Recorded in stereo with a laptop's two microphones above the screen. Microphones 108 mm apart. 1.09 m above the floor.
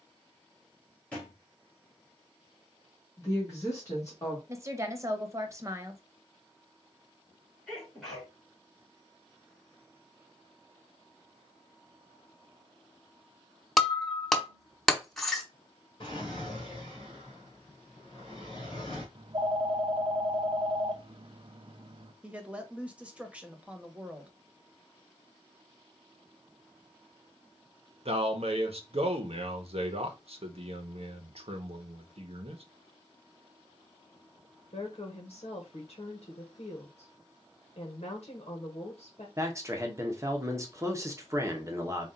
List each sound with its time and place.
1.1 s a thud: 10° left (ahead or behind), 2.5 m
3.2 s a woman speaking: 30° left (ahead or behind), 1.4 m
4.5 s a woman speaking: 25° right (ahead or behind), 1.1 m
7.7 s a sneeze: centre (ahead or behind), 2.5 m
13.8 s breaking glass: 5° left (ahead or behind), 1.3 m
16.0 s a drawer: 50° left (ahead or behind), 1.9 m
19.1 s a phone ringing: 50° right (ahead or behind), 0.6 m
22.2 s a woman speaking: 10° right (ahead or behind), 1.1 m
28.1 s a man speaking: 65° right (ahead or behind), 0.9 m
34.7 s a woman speaking: 60° left (ahead or behind), 1.1 m
39.4 s a man speaking: 30° right (ahead or behind), 0.8 m